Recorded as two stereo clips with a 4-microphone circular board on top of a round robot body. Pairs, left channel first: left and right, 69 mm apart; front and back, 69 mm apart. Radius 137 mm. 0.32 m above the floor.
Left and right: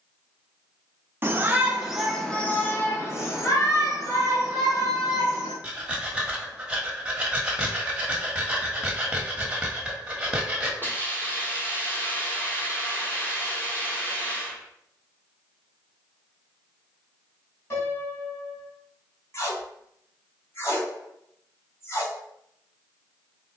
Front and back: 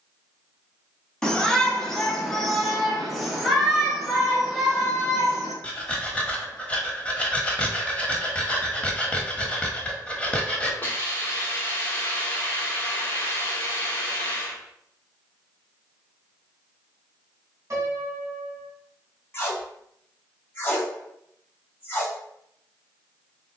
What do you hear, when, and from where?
1.2 s a shout: 75° right, 1.2 m; by 5.5 s 90° left, 2.5 m
5.6 s breathing: 45° right, 1.3 m
10.8 s a hiss: 45° left, 1.9 m
17.7 s a piano: 135° left, 2.5 m
19.3 s tape being pulled: 55° left, 1.8 m